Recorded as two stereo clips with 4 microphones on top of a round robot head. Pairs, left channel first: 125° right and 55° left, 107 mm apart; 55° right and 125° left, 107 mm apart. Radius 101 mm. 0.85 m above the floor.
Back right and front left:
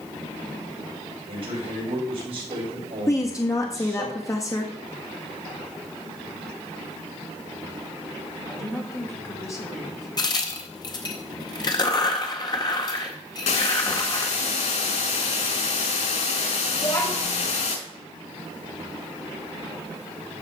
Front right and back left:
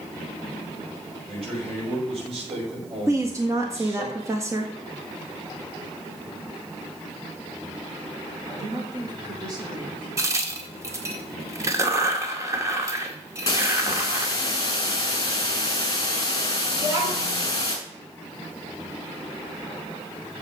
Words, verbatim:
Major Hayward was mistaken. Please do not say that, Professor. I do not think you could disagree.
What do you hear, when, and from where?
1.3 s a man speaking: 95° left, 6 m
3.1 s a woman speaking: straight behind, 1.6 m
8.5 s a woman speaking: 175° left, 4 m
10.2 s a crack: 175° right, 1.7 m
13.5 s a hiss: 115° right, 6 m
16.8 s a child speaking: 175° right, 3 m